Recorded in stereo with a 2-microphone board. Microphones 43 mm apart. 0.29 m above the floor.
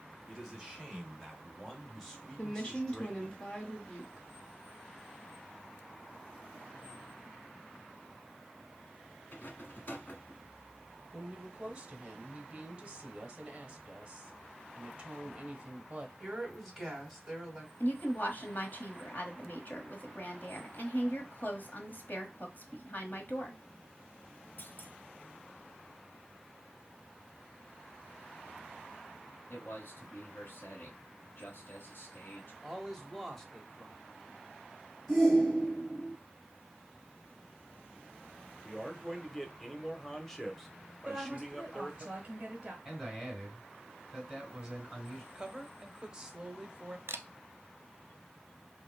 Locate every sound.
0.3 s a man speaking: 10° right (ahead or behind), 2.5 m; by 3.4 s 20° left (ahead or behind), 1.6 m
2.4 s a woman speaking: 25° left (ahead or behind), 2 m
9.3 s a rattle: 55° left (ahead or behind), 1.4 m
11.1 s a woman speaking: 25° right (ahead or behind), 1.1 m
16.2 s a woman speaking: 10° right (ahead or behind), 3 m
17.8 s a woman speaking: 45° left (ahead or behind), 1.2 m
24.6 s a clunk: 50° left (ahead or behind), 1.1 m
29.5 s a man speaking: 50° left (ahead or behind), 1.3 m
32.6 s a man speaking: 5° left (ahead or behind), 1.2 m
35.1 s a shout: 10° right (ahead or behind), 3 m
38.6 s a man speaking: 5° left (ahead or behind), 0.9 m
41.0 s a woman speaking: 20° right (ahead or behind), 1.3 m
42.9 s a man speaking: 10° right (ahead or behind), 3 m
45.3 s a woman speaking: 15° right (ahead or behind), 0.9 m
47.1 s a camera shutter: 75° right (ahead or behind), 0.6 m